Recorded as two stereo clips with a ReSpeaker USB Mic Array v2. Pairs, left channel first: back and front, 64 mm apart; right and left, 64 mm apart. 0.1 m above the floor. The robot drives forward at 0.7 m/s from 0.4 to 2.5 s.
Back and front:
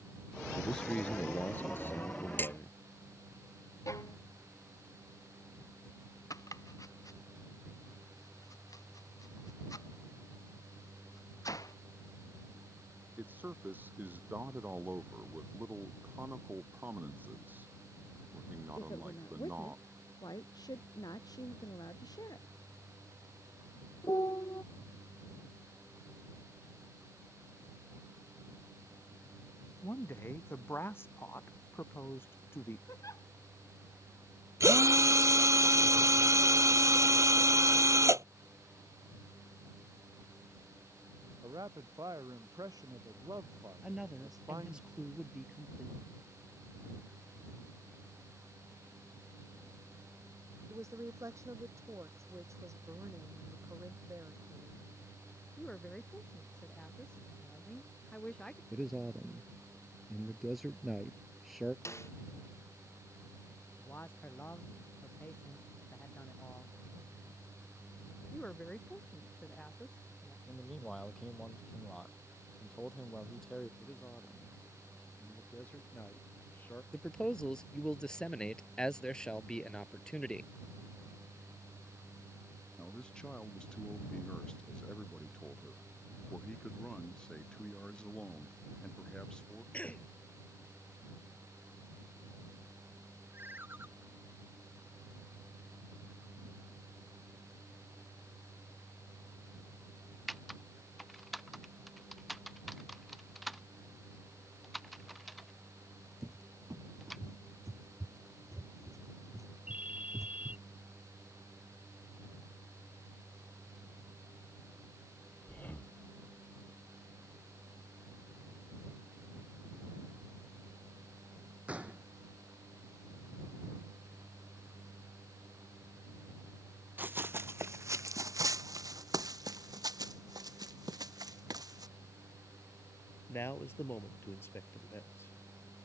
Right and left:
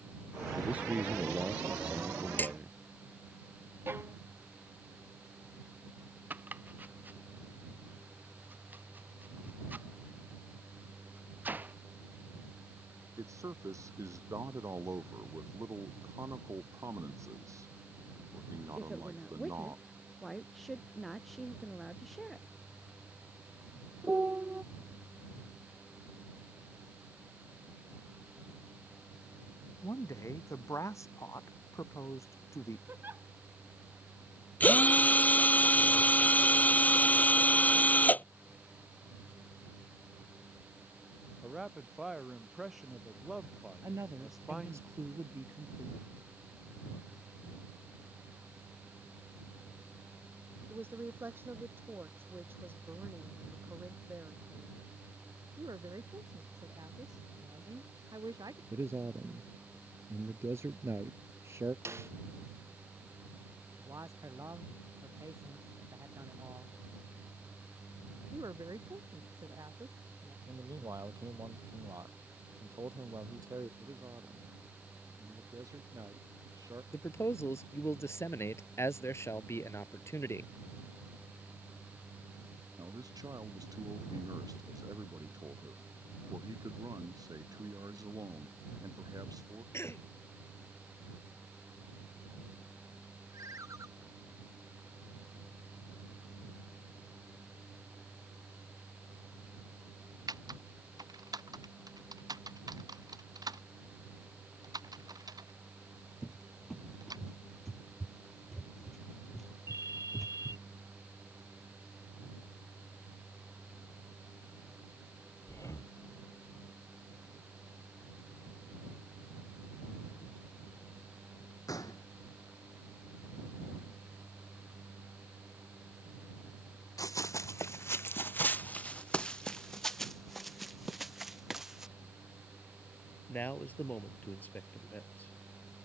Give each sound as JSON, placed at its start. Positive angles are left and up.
{"t": 0.6, "sound": "a man speaking", "azimuth_deg": 115}
{"t": 2.4, "sound": "hammering", "azimuth_deg": -135}
{"t": 3.9, "sound": "a violin", "azimuth_deg": 145}
{"t": 6.3, "sound": "chopping", "azimuth_deg": 155}
{"t": 13.2, "sound": "a man speaking", "azimuth_deg": 60}
{"t": 18.8, "sound": "a woman speaking", "azimuth_deg": 180}
{"t": 24.0, "sound": "a piano", "azimuth_deg": 155}
{"t": 29.8, "sound": "a woman speaking", "azimuth_deg": -125}
{"t": 32.9, "sound": "a giggle", "azimuth_deg": 145}
{"t": 34.6, "sound": "a drill", "azimuth_deg": -30}
{"t": 41.4, "sound": "a man speaking", "azimuth_deg": 5}
{"t": 43.8, "sound": "a woman speaking", "azimuth_deg": 75}
{"t": 50.7, "sound": "a woman speaking", "azimuth_deg": 35}
{"t": 55.6, "sound": "a woman speaking", "azimuth_deg": 105}
{"t": 58.7, "sound": "a man speaking", "azimuth_deg": 85}
{"t": 61.9, "sound": "a snare drum", "azimuth_deg": 140}
{"t": 63.8, "sound": "a man speaking", "azimuth_deg": 125}
{"t": 68.3, "sound": "a woman speaking", "azimuth_deg": 105}
{"t": 70.5, "sound": "a man speaking", "azimuth_deg": 100}
{"t": 73.8, "sound": "a man speaking", "azimuth_deg": 120}
{"t": 76.9, "sound": "a man speaking", "azimuth_deg": -105}
{"t": 82.8, "sound": "a man speaking", "azimuth_deg": 105}
{"t": 89.7, "sound": "a cough", "azimuth_deg": -120}
{"t": 93.3, "sound": "a ringtone", "azimuth_deg": 60}
{"t": 100.3, "sound": "typing on a keyboard", "azimuth_deg": 90}
{"t": 106.2, "sound": "a cupboard door", "azimuth_deg": -5}
{"t": 109.7, "sound": "a ringtone", "azimuth_deg": 65}
{"t": 115.5, "sound": "breathing", "azimuth_deg": -115}
{"t": 121.7, "sound": "a gunshot", "azimuth_deg": -70}
{"t": 127.0, "sound": "running footsteps", "azimuth_deg": -60}
{"t": 133.3, "sound": "a man speaking", "azimuth_deg": -145}